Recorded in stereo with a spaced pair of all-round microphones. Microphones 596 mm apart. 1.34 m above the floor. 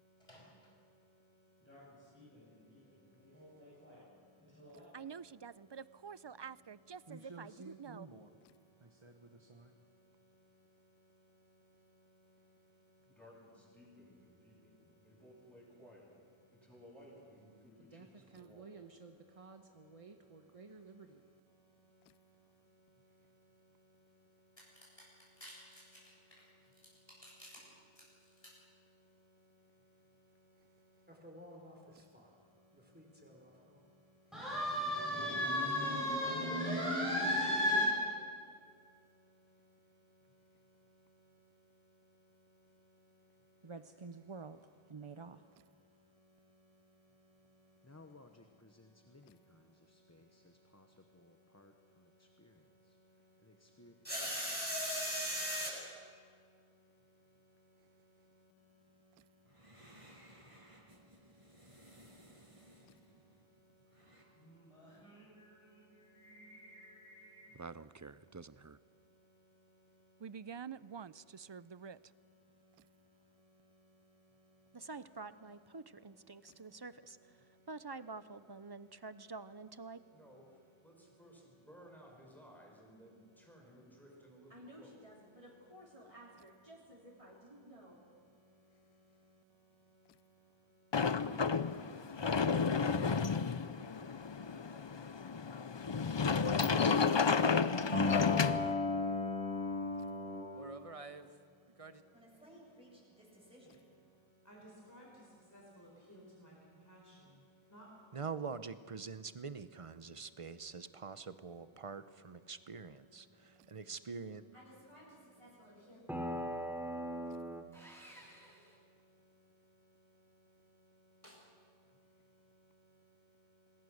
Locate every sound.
0.2 s a microwave: 80° left, 5.5 m
1.6 s a man speaking: 20° left (ahead or behind), 10 m
4.9 s a woman speaking: 50° right (ahead or behind), 0.5 m
7.1 s a man speaking: 55° right (ahead or behind), 1.4 m
13.1 s a man speaking: centre (ahead or behind), 9 m
17.8 s a woman speaking: 75° right (ahead or behind), 1.2 m
24.6 s a crack: 50° left (ahead or behind), 7.5 m
31.1 s a man speaking: 15° right (ahead or behind), 5 m
34.3 s a siren: centre (ahead or behind), 10 m; by 37.9 s 15° left (ahead or behind), 7 m
43.6 s a woman speaking: 60° right (ahead or behind), 0.7 m
47.8 s a man speaking: 30° left (ahead or behind), 1.1 m
54.0 s a drill: 15° right (ahead or behind), 8.5 m
59.5 s breathing: 70° right (ahead or behind), 4.5 m
64.3 s singing: 75° left (ahead or behind), 9.5 m
67.5 s a man speaking: 35° right (ahead or behind), 0.5 m
70.2 s a woman speaking: 55° right (ahead or behind), 0.5 m
74.7 s a woman speaking: 45° right (ahead or behind), 0.8 m
80.1 s a man speaking: 5° left (ahead or behind), 4.5 m
84.5 s a woman speaking: 85° right, 3.5 m
90.9 s a sliding door: 50° left (ahead or behind), 0.6 m
97.9 s a piano: 75° left (ahead or behind), 5 m
100.5 s a man speaking: 80° right, 1.2 m
102.1 s a woman speaking: 10° right (ahead or behind), 8 m
104.5 s a woman speaking: 30° left (ahead or behind), 4.5 m
108.1 s a man speaking: 65° right (ahead or behind), 0.9 m
114.5 s a woman speaking: 65° left (ahead or behind), 10 m
116.1 s a piano: 5° right (ahead or behind), 2 m
117.7 s sawing: 5° left (ahead or behind), 9 m
121.2 s a snare drum: 80° left, 5 m